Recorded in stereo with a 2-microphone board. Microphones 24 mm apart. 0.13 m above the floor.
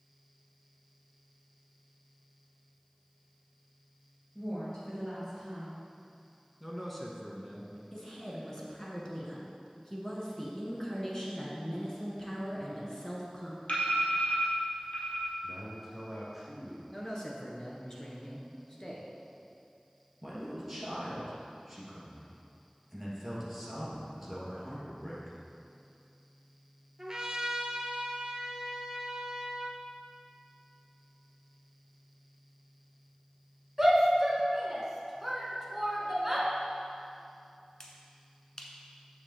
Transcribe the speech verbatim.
Warned for the last time. No, no, said Ferdinand. His head was proudly up. He was the incarnation of menacing power and of self-confidence. Now tell out truly. No, no, said Ferdinand, restraining him. Stay. My little child, she cried, and then fell to sobbing as though her heart would break.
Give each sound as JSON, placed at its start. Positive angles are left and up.
{"t": 4.3, "sound": "a woman speaking", "side_deg": 20, "distance_m": 2.5}
{"t": 6.6, "sound": "a man speaking", "side_deg": 5, "distance_m": 1.0}
{"t": 7.9, "sound": "a woman speaking", "side_deg": 25, "distance_m": 1.5}
{"t": 13.7, "sound": "an alarm", "side_deg": 65, "distance_m": 2.0}
{"t": 15.4, "sound": "a man speaking", "side_deg": -5, "distance_m": 2.0}
{"t": 16.9, "sound": "a man speaking", "side_deg": 25, "distance_m": 1.6}
{"t": 20.2, "sound": "a man speaking", "side_deg": 0, "distance_m": 2.5}
{"t": 27.0, "sound": "a trumpet", "side_deg": -25, "distance_m": 0.9}
{"t": 33.8, "sound": "a shout", "side_deg": -10, "distance_m": 1.0}
{"t": 37.8, "sound": "a finger snap", "side_deg": 25, "distance_m": 1.0}